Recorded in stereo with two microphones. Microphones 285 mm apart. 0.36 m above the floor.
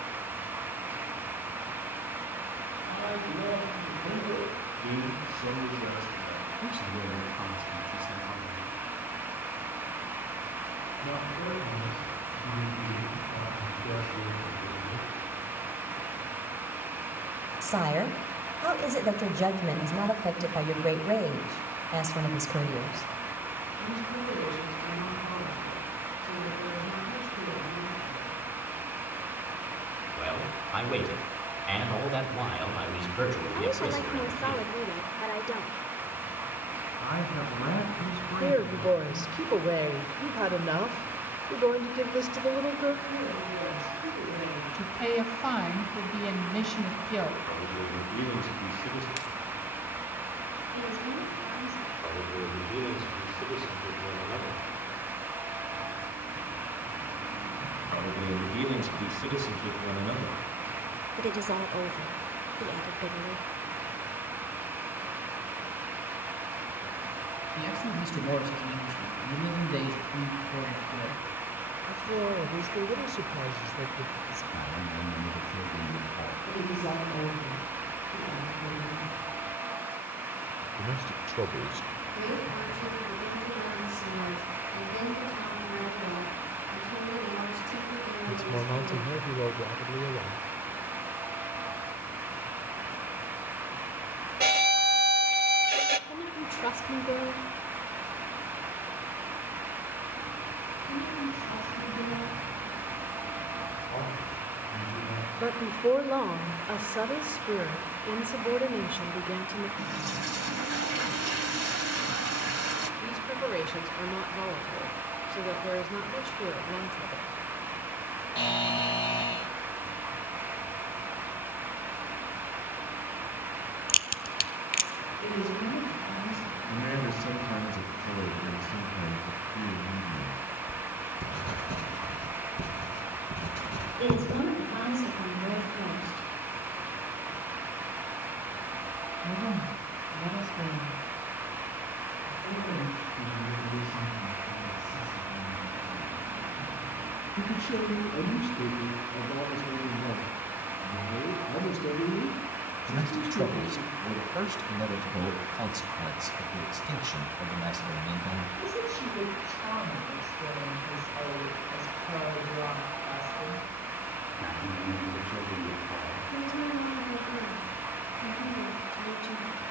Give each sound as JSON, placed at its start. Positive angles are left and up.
{"t": 2.8, "sound": "a man speaking", "side_deg": -65, "distance_m": 3.5}
{"t": 4.8, "sound": "a man speaking", "side_deg": -80, "distance_m": 6.5}
{"t": 6.6, "sound": "a man speaking", "side_deg": -5, "distance_m": 2.5}
{"t": 11.0, "sound": "a man speaking", "side_deg": 55, "distance_m": 6.0}
{"t": 17.6, "sound": "a woman speaking", "side_deg": -10, "distance_m": 1.7}
{"t": 23.8, "sound": "a woman speaking", "side_deg": -80, "distance_m": 9.5}
{"t": 30.2, "sound": "a man speaking", "side_deg": 0, "distance_m": 4.0}
{"t": 33.5, "sound": "a woman speaking", "side_deg": 10, "distance_m": 1.0}
{"t": 37.0, "sound": "a man speaking", "side_deg": 65, "distance_m": 3.0}
{"t": 38.4, "sound": "a woman speaking", "side_deg": -15, "distance_m": 1.1}
{"t": 43.0, "sound": "a woman speaking", "side_deg": -65, "distance_m": 9.0}
{"t": 44.7, "sound": "a woman speaking", "side_deg": 0, "distance_m": 2.0}
{"t": 47.5, "sound": "a man speaking", "side_deg": 60, "distance_m": 5.0}
{"t": 49.2, "sound": "a finger snap", "side_deg": 65, "distance_m": 2.0}
{"t": 50.7, "sound": "a woman speaking", "side_deg": -75, "distance_m": 6.0}
{"t": 52.0, "sound": "a man speaking", "side_deg": -5, "distance_m": 10.0}
{"t": 57.9, "sound": "a man speaking", "side_deg": -45, "distance_m": 3.0}
{"t": 61.2, "sound": "a woman speaking", "side_deg": -35, "distance_m": 0.9}
{"t": 67.6, "sound": "a man speaking", "side_deg": 30, "distance_m": 2.5}
{"t": 71.9, "sound": "a woman speaking", "side_deg": -35, "distance_m": 1.0}
{"t": 74.5, "sound": "a man speaking", "side_deg": 35, "distance_m": 1.7}
{"t": 76.5, "sound": "a woman speaking", "side_deg": 35, "distance_m": 7.0}
{"t": 80.8, "sound": "a man speaking", "side_deg": -20, "distance_m": 0.8}
{"t": 82.2, "sound": "a woman speaking", "side_deg": -65, "distance_m": 9.0}
{"t": 88.3, "sound": "a man speaking", "side_deg": 15, "distance_m": 0.9}
{"t": 94.4, "sound": "a violin", "side_deg": -35, "distance_m": 0.5}
{"t": 96.1, "sound": "a woman speaking", "side_deg": 20, "distance_m": 0.8}
{"t": 100.9, "sound": "a woman speaking", "side_deg": 65, "distance_m": 3.5}
{"t": 103.9, "sound": "a man speaking", "side_deg": 30, "distance_m": 7.5}
{"t": 105.3, "sound": "a woman speaking", "side_deg": -5, "distance_m": 1.0}
{"t": 109.8, "sound": "a toilet flushing", "side_deg": -60, "distance_m": 1.1}
{"t": 113.0, "sound": "a woman speaking", "side_deg": -5, "distance_m": 1.4}
{"t": 118.3, "sound": "a buzzer", "side_deg": 20, "distance_m": 0.5}
{"t": 123.9, "sound": "a crack", "side_deg": 35, "distance_m": 0.5}
{"t": 125.2, "sound": "a woman speaking", "side_deg": 60, "distance_m": 7.0}
{"t": 126.7, "sound": "a man speaking", "side_deg": 55, "distance_m": 2.5}
{"t": 130.7, "sound": "writing", "side_deg": -65, "distance_m": 2.5}
{"t": 134.0, "sound": "a woman speaking", "side_deg": -45, "distance_m": 9.0}
{"t": 139.2, "sound": "a woman speaking", "side_deg": -15, "distance_m": 3.0}
{"t": 142.3, "sound": "a man speaking", "side_deg": 80, "distance_m": 5.5}
{"t": 147.4, "sound": "a man speaking", "side_deg": 40, "distance_m": 4.5}
{"t": 152.9, "sound": "a man speaking", "side_deg": -15, "distance_m": 2.0}
{"t": 158.6, "sound": "a woman speaking", "side_deg": -10, "distance_m": 7.5}
{"t": 164.4, "sound": "a man speaking", "side_deg": -5, "distance_m": 5.0}
{"t": 166.3, "sound": "a woman speaking", "side_deg": 75, "distance_m": 4.0}